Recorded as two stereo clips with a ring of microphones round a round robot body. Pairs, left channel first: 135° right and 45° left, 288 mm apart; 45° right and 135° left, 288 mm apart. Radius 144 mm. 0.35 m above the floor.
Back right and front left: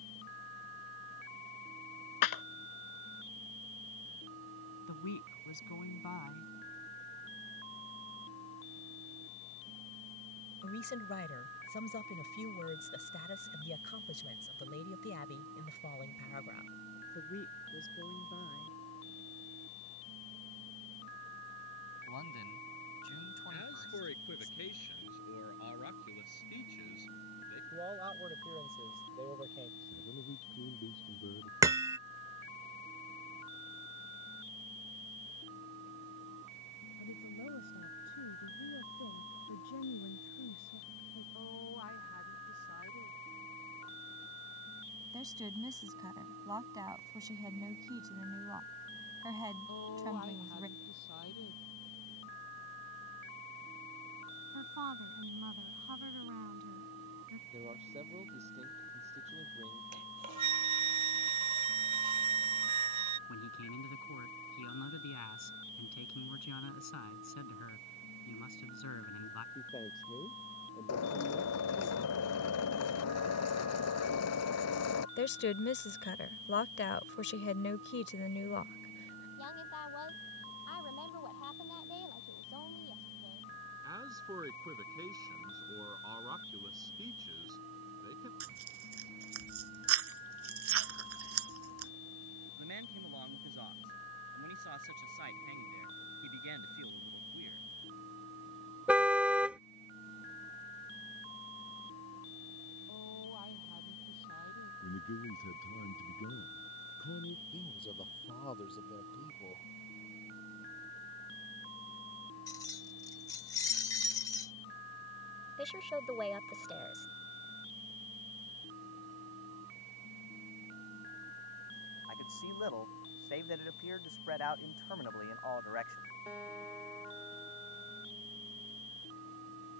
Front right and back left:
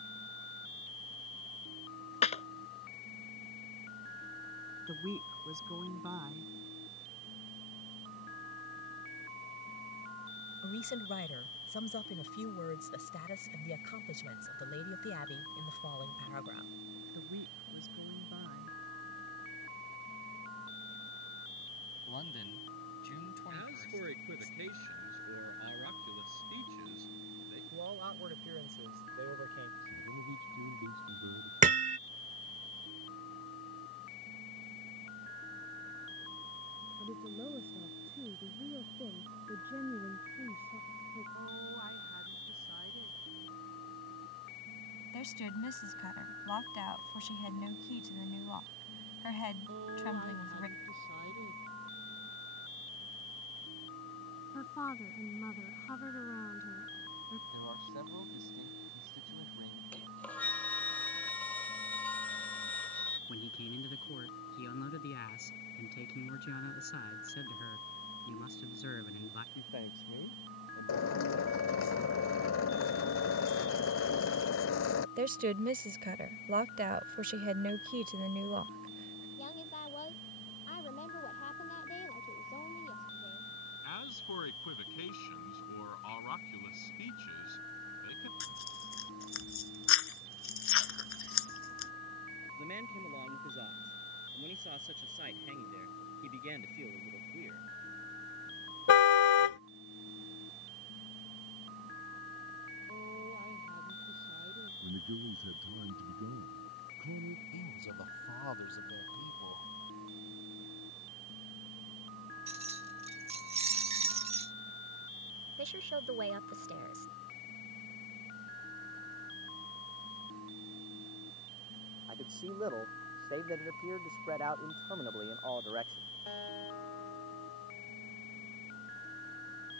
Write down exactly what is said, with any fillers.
The week was going by. A recent writer sums up in a few words the status and the accomplishments of the Lady of the Abbey in the following paragraph. The week was going by. London, June twenty-first. As for equivocations or oraculous speeches, they... To all outward appearances, they overcame. Within a week, clean beast and bird. And it's a Lowestoft, too, the real thing, the genuine, true sacrifice. Oh, I hadn't decided. There stood Missus Cutter, locked out, for she had no key to the new lock, her head oh, trembling I with hadn't decided. Her father and mother hovered around her. There are several distinct constituent rings. When he came into the court, he unloaded the ass, and taking Morgiana aside, said to her, "You must observe and invite." He thanks me, and there stood Missus Cutter, locked out, for she had no key to the new lock. Young as I was, I remember what happened that day like it was only yesterday. As for equivocations or oraculous speeches, they could... The man came along with his ox, and when he saw such a sight hanging there, he began to feel a little queer. Oh, I hadn't decided. When the ghouls had time to be gone, Connell... These are the fathers of their people. Fisher showed the way up the stairs. I could see little, save that it appeared to spread out interminably in all directions.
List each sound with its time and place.
2.2 s a clap: 115° right
4.9 s a woman speaking: 145° right
10.6 s a woman speaking: 90° right
17.1 s a woman speaking: 160° left
22.1 s a man speaking: 100° right
23.5 s a man speaking: straight behind
27.7 s a man speaking: 115° left
29.8 s a man speaking: 170° left
31.6 s hammering: 110° left
37.0 s a woman speaking: 140° right
41.3 s a woman speaking: straight behind
45.1 s a woman speaking: 30° right
49.7 s a woman speaking: 175° right
54.5 s a woman speaking: 35° left
57.5 s a man speaking: 115° left
59.9 s a flute: 40° left
63.3 s a man speaking: 100° right
69.5 s a man speaking: 60° right
70.9 s a drill: 95° right
75.2 s a woman speaking: 175° right
79.4 s a woman speaking: 110° right
83.8 s a man speaking: 35° right
88.4 s tearing paper: straight ahead
92.6 s a man speaking: 70° left
98.9 s a car horn: 40° right
102.9 s a woman speaking: 165° right
104.8 s a man speaking: 175° left
107.5 s a man speaking: 60° right
112.5 s keys jangling: 165° left
115.6 s a woman speaking: 135° left
122.1 s a man speaking: 150° right
126.3 s a guitar: 40° right